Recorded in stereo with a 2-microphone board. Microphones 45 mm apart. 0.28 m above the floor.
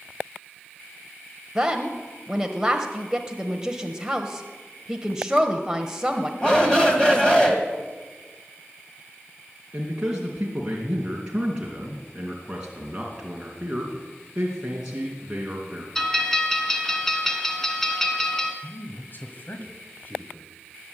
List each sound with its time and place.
1.6 s a woman speaking: 15° right (ahead or behind), 1.1 m
6.4 s a shout: 20° left (ahead or behind), 1.7 m
9.7 s a man speaking: 20° right (ahead or behind), 2.5 m
15.9 s a bell: 5° left (ahead or behind), 2 m
18.6 s a man speaking: 50° left (ahead or behind), 1.3 m